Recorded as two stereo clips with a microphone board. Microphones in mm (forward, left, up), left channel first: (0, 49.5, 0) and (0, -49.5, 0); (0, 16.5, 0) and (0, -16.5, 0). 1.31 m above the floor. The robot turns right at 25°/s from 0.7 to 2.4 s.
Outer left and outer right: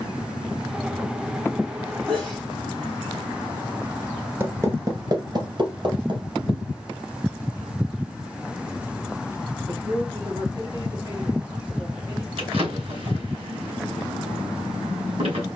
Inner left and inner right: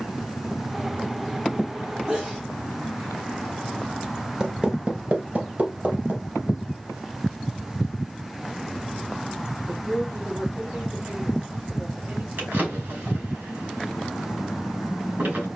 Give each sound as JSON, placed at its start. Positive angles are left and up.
{"t": 2.1, "sound": "a sneeze", "side_deg": -15, "distance_m": 1.8}
{"t": 4.4, "sound": "footsteps", "side_deg": -20, "distance_m": 1.3}
{"t": 9.7, "sound": "a man speaking", "side_deg": -50, "distance_m": 2.5}
{"t": 12.4, "sound": "a drawer", "side_deg": -65, "distance_m": 3.0}